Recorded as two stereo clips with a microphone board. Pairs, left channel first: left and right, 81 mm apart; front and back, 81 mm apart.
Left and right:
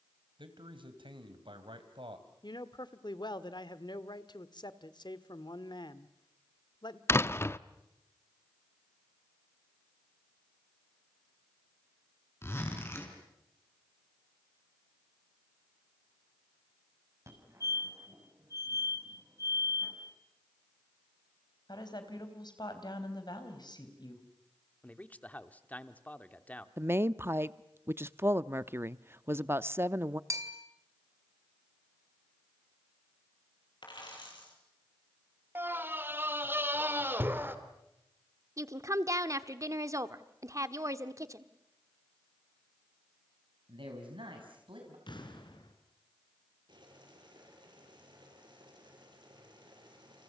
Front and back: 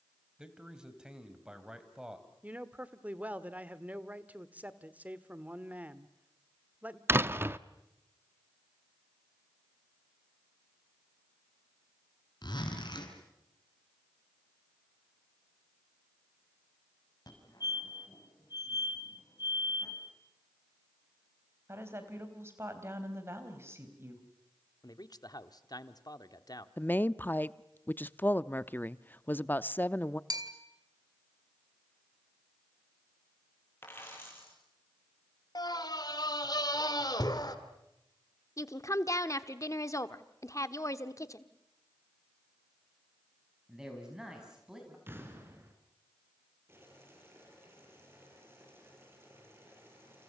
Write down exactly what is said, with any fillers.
Victories attained by right thought. You know perfectly well that I have no right to accept it save from one man. Let... How does that beautiful spot down in the valley suit you? When they reached the house, Diamond's father got down. The main pipe, which is full of mercury, was about seven and one... You can come down after dinner is over and have yours in the kitchen. There was nice split...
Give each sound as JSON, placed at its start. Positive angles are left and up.
{"t": 0.4, "sound": "a man speaking", "azimuth_deg": -100, "distance_m": 3.0}
{"t": 2.4, "sound": "a man speaking", "azimuth_deg": 110, "distance_m": 1.4}
{"t": 7.1, "sound": "a door slam", "azimuth_deg": 135, "distance_m": 0.6}
{"t": 12.4, "sound": "a zipper", "azimuth_deg": 30, "distance_m": 4.5}
{"t": 17.3, "sound": "a fire alarm", "azimuth_deg": -40, "distance_m": 6.5}
{"t": 21.7, "sound": "a woman speaking", "azimuth_deg": 120, "distance_m": 4.5}
{"t": 24.8, "sound": "a man speaking", "azimuth_deg": 20, "distance_m": 1.4}
{"t": 26.8, "sound": "a woman speaking", "azimuth_deg": -50, "distance_m": 0.6}
{"t": 30.3, "sound": "a bell", "azimuth_deg": -140, "distance_m": 2.5}
{"t": 33.8, "sound": "a dropped coin", "azimuth_deg": 60, "distance_m": 7.0}
{"t": 35.5, "sound": "a scream", "azimuth_deg": -30, "distance_m": 2.5}
{"t": 38.6, "sound": "a woman speaking", "azimuth_deg": -45, "distance_m": 1.3}
{"t": 43.7, "sound": "a man speaking", "azimuth_deg": -100, "distance_m": 4.0}
{"t": 45.1, "sound": "an explosion", "azimuth_deg": 115, "distance_m": 4.0}
{"t": 46.7, "sound": "boiling", "azimuth_deg": -120, "distance_m": 7.0}